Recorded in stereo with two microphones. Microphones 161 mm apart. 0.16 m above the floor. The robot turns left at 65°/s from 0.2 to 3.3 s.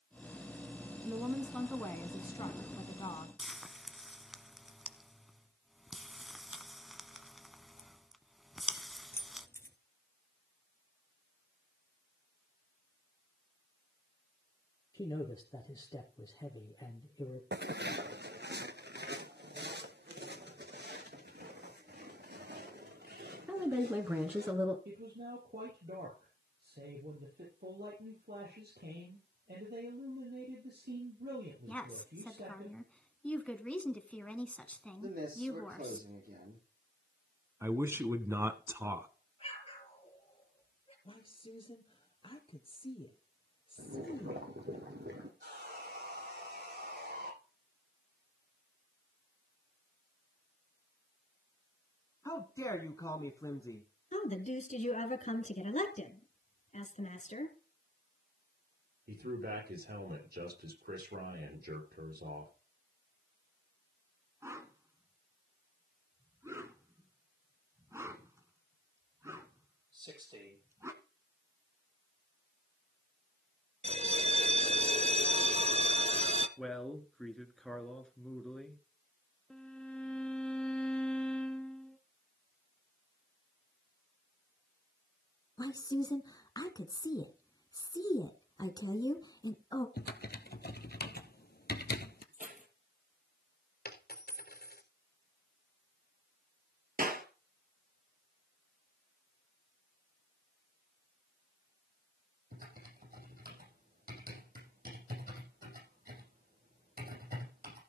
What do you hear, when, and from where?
1.0 s a woman speaking: 10° right (ahead or behind), 1.1 m; by 3.3 s 25° left (ahead or behind), 1.1 m
3.4 s frying: centre (ahead or behind), 1.0 m
9.1 s keys jangling: 15° left (ahead or behind), 2.5 m
14.9 s a man speaking: 20° left (ahead or behind), 2.5 m
17.5 s footsteps: 80° right, 0.7 m
23.5 s a woman speaking: 15° right (ahead or behind), 1.4 m
24.9 s a man speaking: 75° right (ahead or behind), 5 m
31.7 s a woman speaking: 5° left (ahead or behind), 1.3 m
35.0 s a man speaking: 60° right (ahead or behind), 5 m
37.6 s a man speaking: 15° right (ahead or behind), 1.2 m
39.4 s an explosion: 35° left (ahead or behind), 3.5 m
41.0 s a woman speaking: 30° left (ahead or behind), 3 m
43.8 s boiling: 80° right, 2.5 m
45.4 s sawing: 80° right, 9 m
52.2 s a man speaking: 20° left (ahead or behind), 1.5 m
54.1 s a woman speaking: 45° left (ahead or behind), 2 m
59.1 s a man speaking: 65° right (ahead or behind), 5 m
64.4 s a whoosh: 15° right (ahead or behind), 1.6 m
69.9 s a man speaking: 30° right (ahead or behind), 3 m
73.8 s a bell: 40° right (ahead or behind), 0.9 m
76.6 s a man speaking: 5° left (ahead or behind), 2.0 m
79.5 s a violin: 5° left (ahead or behind), 0.6 m
85.6 s a woman speaking: 25° left (ahead or behind), 1.6 m
90.0 s typing on a keyboard: 70° left (ahead or behind), 1.2 m
92.3 s keys jangling: 50° right (ahead or behind), 3.5 m
93.8 s a dropped coin: 65° left (ahead or behind), 3.5 m
97.0 s a clap: 60° right (ahead or behind), 2.5 m
102.5 s typing on a keyboard: 60° right (ahead or behind), 6 m